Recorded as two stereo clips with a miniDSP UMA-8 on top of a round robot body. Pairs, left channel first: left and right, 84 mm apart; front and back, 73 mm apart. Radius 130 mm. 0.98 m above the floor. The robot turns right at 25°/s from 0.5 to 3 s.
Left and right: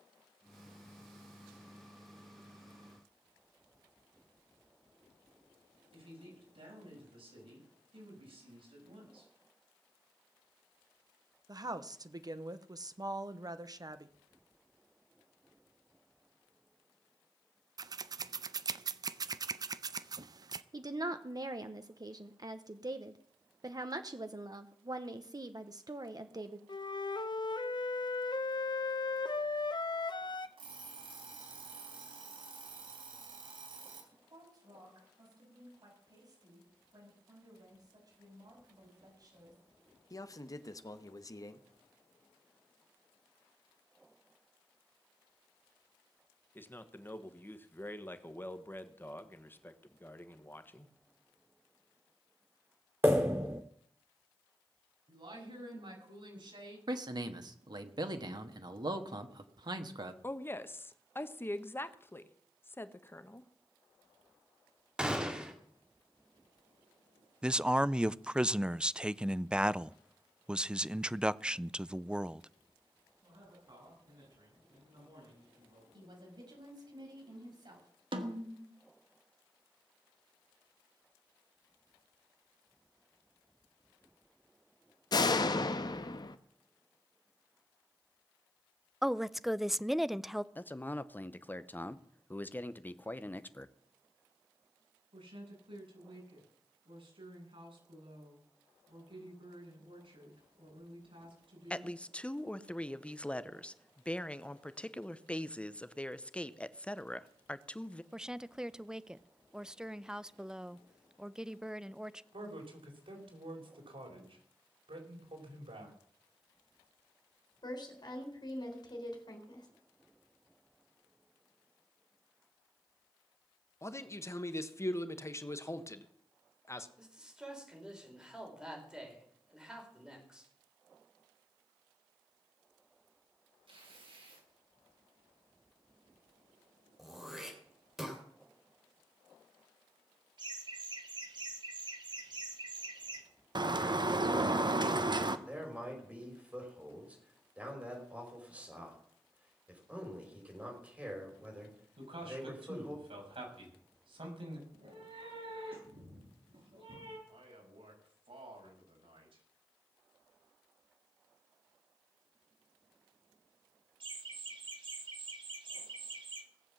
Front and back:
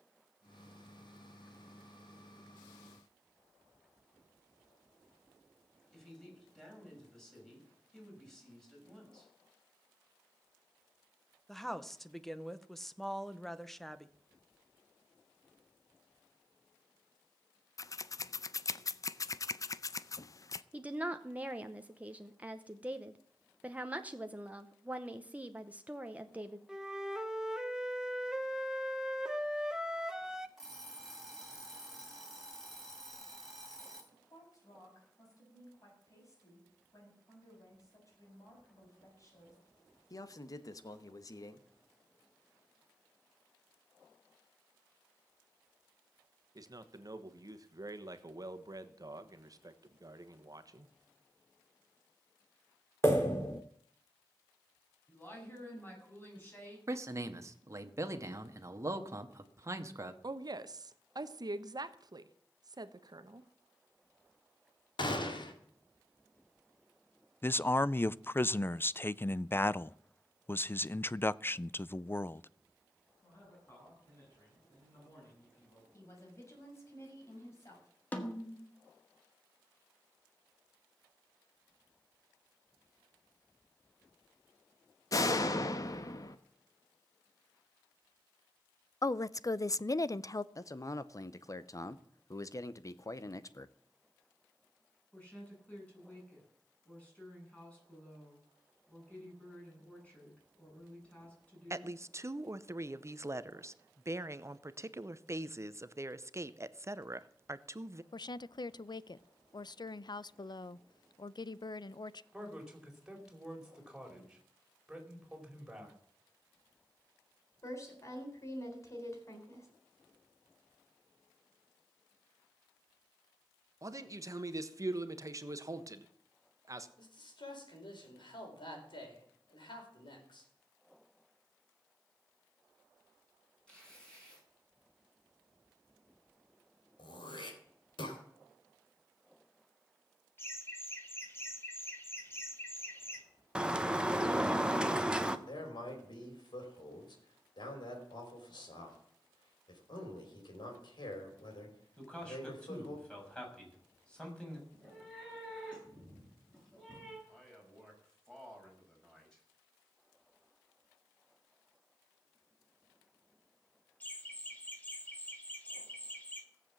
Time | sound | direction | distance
5.9 | a woman speaking | 85° right | 7 m
11.5 | a woman speaking | 85° right | 1.1 m
17.8 | scissors | 45° right | 0.5 m
20.7 | a woman speaking | 115° right | 1.0 m
26.7 | a flute | 100° left | 1.1 m
30.6 | an alarm clock | 95° right | 4 m
34.1 | a woman speaking | 45° right | 7.5 m
40.1 | a man speaking | 40° left | 1.1 m
46.5 | a man speaking | 150° left | 1.5 m
53.0 | a pop | 35° right | 0.6 m
55.1 | a woman speaking | 65° right | 8.5 m
56.9 | a man speaking | 130° right | 1.4 m
60.2 | a woman speaking | 150° left | 1.1 m
65.0 | a gunshot | 10° right | 2 m
67.4 | a man speaking | 20° right | 0.6 m
73.2 | a man speaking | 55° right | 8.5 m
75.9 | a woman speaking | 55° right | 6.5 m
78.1 | a snare drum | 70° right | 1.7 m
85.1 | a door slam | 45° left | 0.6 m
89.0 | a woman speaking | 5° right | 0.6 m
90.5 | a man speaking | 25° left | 0.8 m
95.1 | a woman speaking | 75° right | 9.5 m
101.7 | a woman speaking | 160° left | 0.9 m
108.1 | a woman speaking | 10° right | 0.6 m
112.3 | a man speaking | 100° right | 5 m
117.6 | a woman speaking | 50° left | 4 m
123.8 | a man speaking | 140° left | 1.5 m
127.0 | a man speaking | 10° right | 5 m
133.7 | tearing paper | 80° right | 8 m
137.0 | throat clearing | 5° right | 3.5 m
140.4 | laughter | 60° right | 3 m
143.6 | a bird | 105° right | 1.2 m
145.5 | a man speaking | 15° right | 5.5 m
152.0 | a man speaking | 80° right | 6.5 m
154.7 | a cat meowing | 85° right | 9.5 m
157.3 | a man speaking | 80° right | 6.5 m
164.0 | laughter | 70° right | 3.5 m